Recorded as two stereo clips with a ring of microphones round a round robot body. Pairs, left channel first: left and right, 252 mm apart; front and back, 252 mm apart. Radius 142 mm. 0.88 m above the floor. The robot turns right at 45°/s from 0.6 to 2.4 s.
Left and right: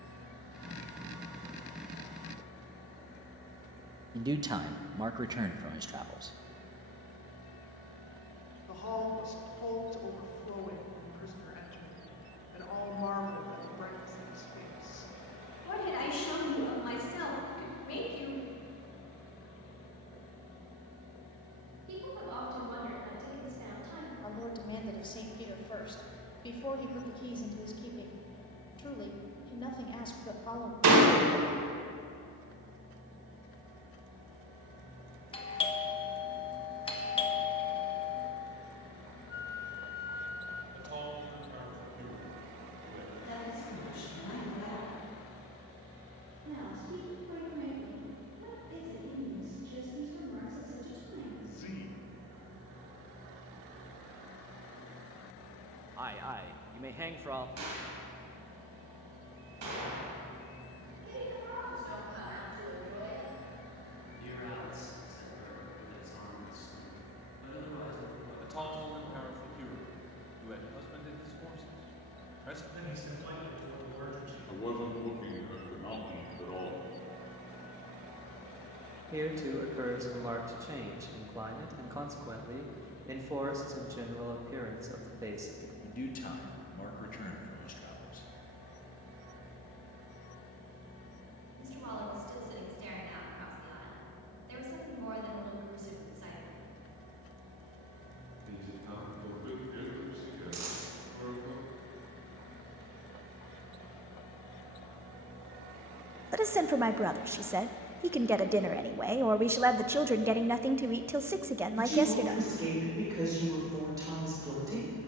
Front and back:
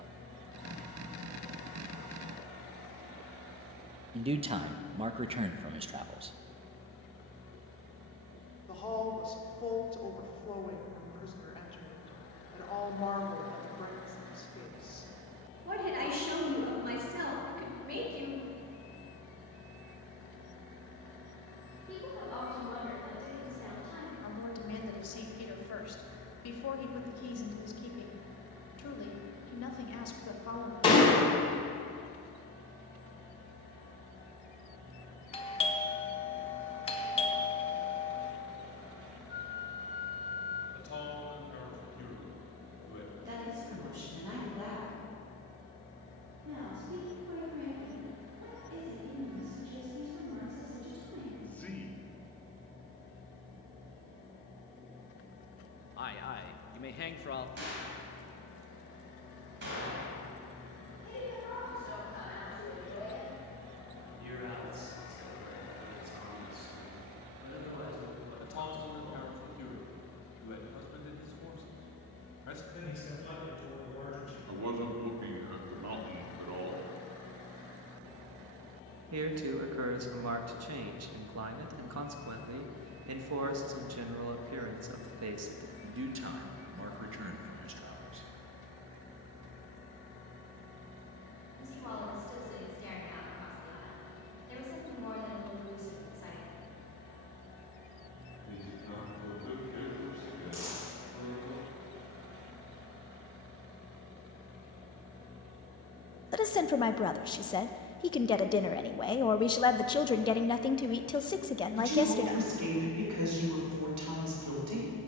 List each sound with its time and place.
4.1 s a man speaking: 145° right, 0.5 m
8.7 s a woman speaking: 70° left, 2.0 m
15.7 s a woman speaking: 125° left, 3 m
21.9 s a woman speaking: 85° right, 3.5 m
24.2 s a woman speaking: 20° left, 1.8 m
30.8 s a door slam: 75° right, 2 m
35.3 s a doorbell: 45° left, 1.2 m
39.3 s a flute: 50° left, 1.4 m
40.7 s a man speaking: 45° right, 2.5 m
43.2 s a woman speaking: 105° left, 4 m
46.5 s a woman speaking: 145° right, 2 m
51.4 s a man speaking: 85° left, 1.5 m
56.0 s a man speaking: 15° right, 0.7 m
57.6 s a gunshot: 125° right, 3 m
61.0 s a woman speaking: 55° right, 3 m
64.2 s a man speaking: 130° left, 5 m
68.4 s a man speaking: straight ahead, 1.8 m
72.7 s a man speaking: 70° right, 5 m
74.5 s a man speaking: 165° left, 1.7 m
79.1 s a man speaking: 170° right, 1.1 m
85.8 s a man speaking: 145° left, 1.4 m
91.6 s a woman speaking: 80° right, 4 m
98.4 s a man speaking: 75° right, 5 m
100.5 s a dropped coin: 100° right, 2.5 m
106.3 s a woman speaking: 30° right, 0.5 m
111.8 s a woman speaking: 170° right, 3.5 m